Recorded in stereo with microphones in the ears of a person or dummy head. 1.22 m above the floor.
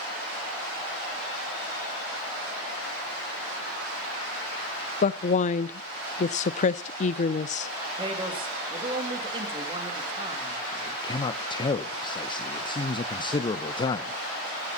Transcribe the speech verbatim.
Buck whined with suppressed eagerness. Tables, everyone move to enter one at a time. I cannot tell, precisely. It seems a considerable time.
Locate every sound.
5.0 s a woman speaking: 40° left (ahead or behind), 0.5 m
8.0 s a man speaking: 25° right (ahead or behind), 3 m
10.7 s a man speaking: 25° left (ahead or behind), 0.6 m